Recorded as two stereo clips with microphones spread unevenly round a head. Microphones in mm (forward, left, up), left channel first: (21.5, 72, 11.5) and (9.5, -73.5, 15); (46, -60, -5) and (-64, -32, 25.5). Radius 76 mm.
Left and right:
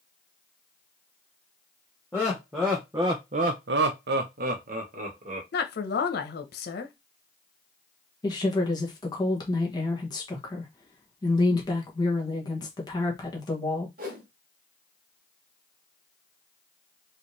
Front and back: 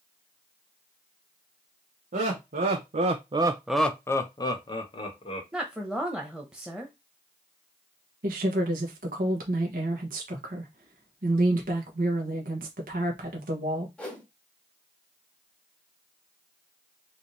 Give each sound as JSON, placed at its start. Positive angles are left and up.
{"t": 2.1, "sound": "laughter", "azimuth_deg": 170, "distance_m": 1.3}
{"t": 5.5, "sound": "a woman speaking", "azimuth_deg": 75, "distance_m": 1.1}
{"t": 8.2, "sound": "a woman speaking", "azimuth_deg": 150, "distance_m": 1.3}
{"t": 14.0, "sound": "a whoosh", "azimuth_deg": -105, "distance_m": 1.6}